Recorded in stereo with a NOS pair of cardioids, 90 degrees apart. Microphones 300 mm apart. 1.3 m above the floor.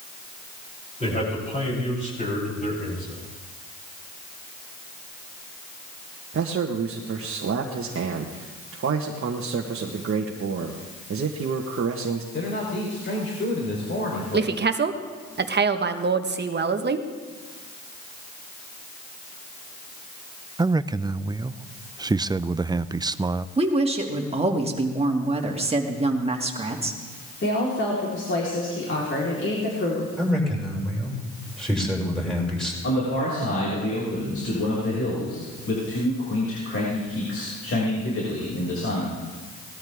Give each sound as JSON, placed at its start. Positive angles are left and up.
{"t": 1.0, "sound": "a man speaking", "azimuth_deg": 20, "distance_m": 7.5}
{"t": 6.3, "sound": "a man speaking", "azimuth_deg": -45, "distance_m": 1.5}
{"t": 12.3, "sound": "a man speaking", "azimuth_deg": 40, "distance_m": 4.0}
{"t": 14.3, "sound": "a woman speaking", "azimuth_deg": -35, "distance_m": 1.4}
{"t": 20.6, "sound": "a man speaking", "azimuth_deg": -15, "distance_m": 0.5}
{"t": 23.6, "sound": "a woman speaking", "azimuth_deg": -20, "distance_m": 2.5}
{"t": 27.4, "sound": "a woman speaking", "azimuth_deg": 40, "distance_m": 4.0}
{"t": 30.2, "sound": "a man speaking", "azimuth_deg": 0, "distance_m": 6.5}
{"t": 32.8, "sound": "a man speaking", "azimuth_deg": 50, "distance_m": 6.5}